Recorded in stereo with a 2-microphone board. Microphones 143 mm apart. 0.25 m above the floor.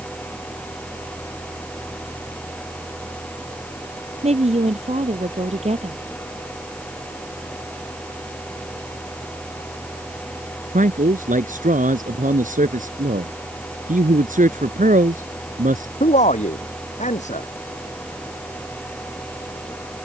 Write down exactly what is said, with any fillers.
Maybe you and Father will go together. Trifles like straws upon the surface floor. He who would search for pearls must... Who are you? Answer.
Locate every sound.
4.2 s a woman speaking: 50° right (ahead or behind)
10.7 s a man speaking: 70° right (ahead or behind)
16.0 s a man speaking: 55° left (ahead or behind)